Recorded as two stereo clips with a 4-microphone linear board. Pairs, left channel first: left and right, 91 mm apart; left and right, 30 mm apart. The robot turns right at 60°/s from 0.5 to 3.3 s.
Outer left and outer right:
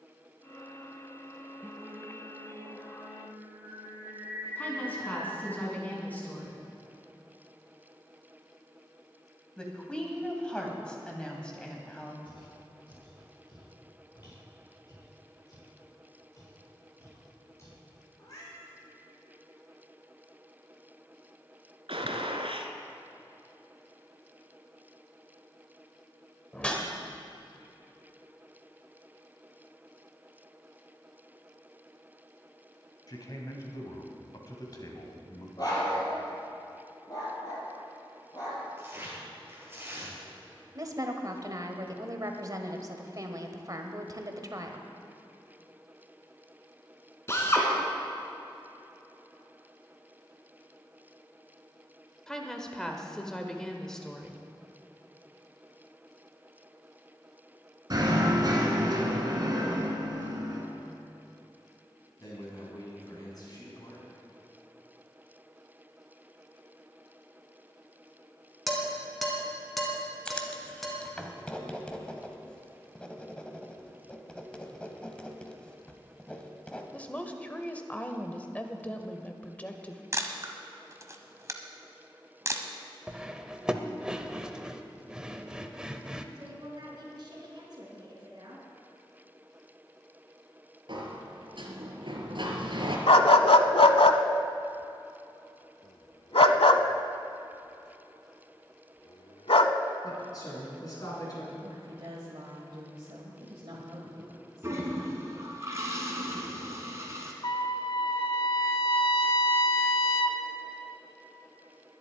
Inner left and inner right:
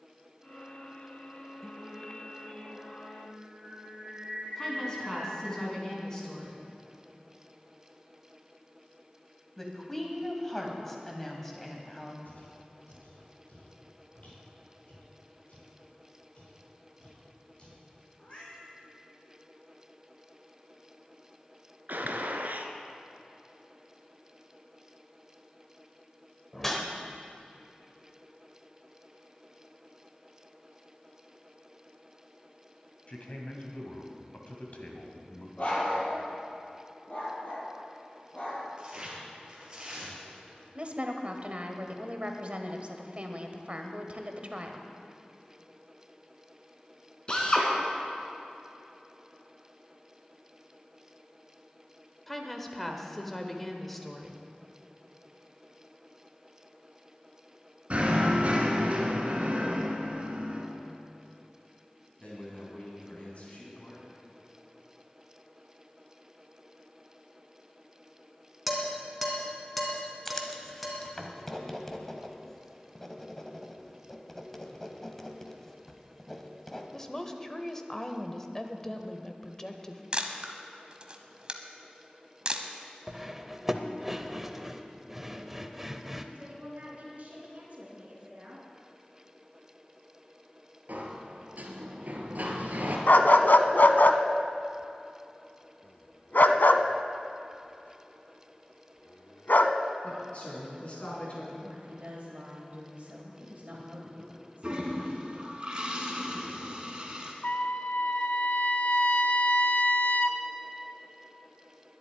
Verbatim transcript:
Time has passed since I began this story. The Queen of Hearts, announced Aunt Alice. She came into the room, up to the table, and moved back. Miss Meadowcroft and I were the only representatives of the family at the farm who attended the trial. Time has passed since I began this story. Then without waiting for an decision court? This most curious island has evidently been projected. So you will not be shaking hands with me to get out? Well, sir, the stoppage of the work he does lie in doing so. He does not know who it is.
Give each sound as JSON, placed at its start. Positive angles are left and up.
{"t": 1.6, "sound": "singing", "azimuth_deg": -165, "distance_m": 2.0}
{"t": 4.6, "sound": "a woman speaking", "side_deg": 20, "distance_m": 3.5}
{"t": 9.6, "sound": "a woman speaking", "side_deg": 10, "distance_m": 2.5}
{"t": 12.2, "sound": "footsteps", "side_deg": 60, "distance_m": 5.0}
{"t": 18.2, "sound": "a cat meowing", "side_deg": 40, "distance_m": 4.5}
{"t": 21.9, "sound": "a gunshot", "side_deg": -85, "distance_m": 1.1}
{"t": 26.5, "sound": "a whoosh", "side_deg": 10, "distance_m": 1.6}
{"t": 33.1, "sound": "a man speaking", "side_deg": 45, "distance_m": 2.0}
{"t": 35.6, "sound": "a dog barking", "side_deg": 45, "distance_m": 4.0}
{"t": 38.8, "sound": "tearing paper", "side_deg": -25, "distance_m": 3.5}
{"t": 40.8, "sound": "a woman speaking", "side_deg": -40, "distance_m": 1.3}
{"t": 47.3, "sound": "a drill", "side_deg": 30, "distance_m": 2.5}
{"t": 52.3, "sound": "a woman speaking", "side_deg": 5, "distance_m": 1.3}
{"t": 57.9, "sound": "knocking", "side_deg": -45, "distance_m": 2.5}
{"t": 62.2, "sound": "a man speaking", "side_deg": 45, "distance_m": 3.5}
{"t": 68.7, "sound": "dishes clattering", "side_deg": 0, "distance_m": 2.5}
{"t": 70.2, "sound": "writing", "side_deg": 10, "distance_m": 1.2}
{"t": 76.9, "sound": "a woman speaking", "side_deg": 15, "distance_m": 1.0}
{"t": 80.1, "sound": "a camera shutter", "side_deg": -35, "distance_m": 1.1}
{"t": 83.1, "sound": "cutlery clinking", "side_deg": -10, "distance_m": 0.7}
{"t": 86.3, "sound": "a woman speaking", "side_deg": -50, "distance_m": 4.0}
{"t": 90.9, "sound": "a sliding door", "side_deg": -60, "distance_m": 1.8}
{"t": 93.1, "sound": "a dog barking", "side_deg": 85, "distance_m": 0.6}
{"t": 100.0, "sound": "a man speaking", "side_deg": 40, "distance_m": 5.0}
{"t": 101.6, "sound": "a woman speaking", "side_deg": -45, "distance_m": 1.7}
{"t": 104.6, "sound": "a toilet flushing", "side_deg": -30, "distance_m": 2.0}
{"t": 107.4, "sound": "a trumpet", "side_deg": 65, "distance_m": 0.9}